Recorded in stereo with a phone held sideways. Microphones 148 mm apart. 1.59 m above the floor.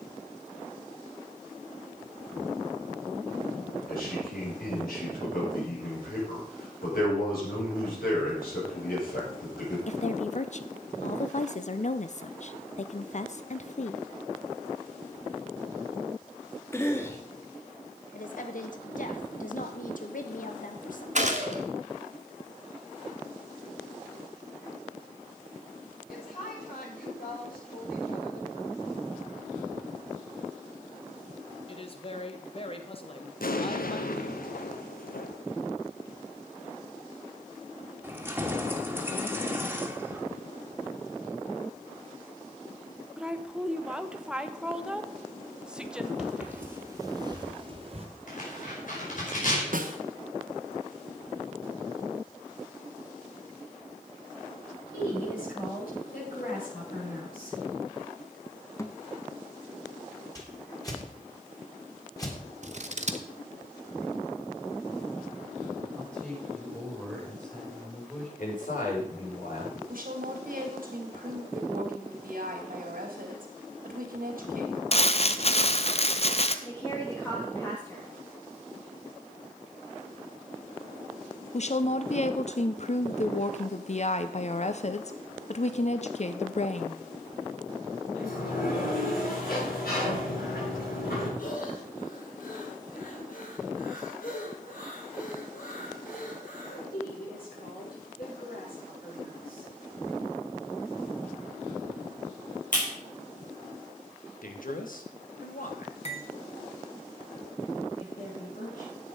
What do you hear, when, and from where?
3.9 s a man speaking: 85° left, 6 m
9.9 s a woman speaking: 55° left (ahead or behind), 0.6 m
16.7 s a cough: 20° left (ahead or behind), 1.7 m
18.1 s a woman speaking: 65° left (ahead or behind), 1.3 m
21.1 s a gunshot: 55° right (ahead or behind), 2.0 m
26.1 s a woman speaking: 80° left, 8.5 m
31.7 s a woman speaking: 40° left (ahead or behind), 1.4 m
33.4 s an explosion: 80° left, 1.0 m
38.0 s keys jangling: 15° right (ahead or behind), 1.5 m
43.2 s a woman speaking: 5° right (ahead or behind), 1.0 m
46.2 s footsteps: 5° right (ahead or behind), 2.0 m; by 48.1 s 40° right (ahead or behind), 2 m
48.3 s tearing paper: 60° left (ahead or behind), 5 m
49.7 s a snare drum: 70° right (ahead or behind), 1.2 m
54.9 s a woman speaking: 75° left (ahead or behind), 8 m
58.8 s a thud: 20° left (ahead or behind), 1.0 m
60.4 s a whoosh: 25° left (ahead or behind), 2.5 m
62.6 s scissors: 50° right (ahead or behind), 1.0 m
66.0 s a man speaking: 5° left (ahead or behind), 5.5 m
68.4 s a man speaking: 65° left (ahead or behind), 5.5 m
69.9 s a woman speaking: 75° right (ahead or behind), 3 m
74.9 s crumpling: 45° left (ahead or behind), 0.7 m
76.7 s a woman speaking: 15° left (ahead or behind), 2.5 m
81.5 s a woman speaking: 50° left (ahead or behind), 0.6 m
88.1 s a sliding door: 80° left, 8 m
91.4 s breathing: 70° left (ahead or behind), 2.5 m
96.9 s a woman speaking: 80° left, 6 m
102.7 s a clap: 65° left (ahead or behind), 5.5 m
104.4 s a man speaking: 70° left (ahead or behind), 1.7 m
106.0 s cutlery clinking: 45° left (ahead or behind), 1.6 m
108.0 s a woman speaking: 65° left (ahead or behind), 4 m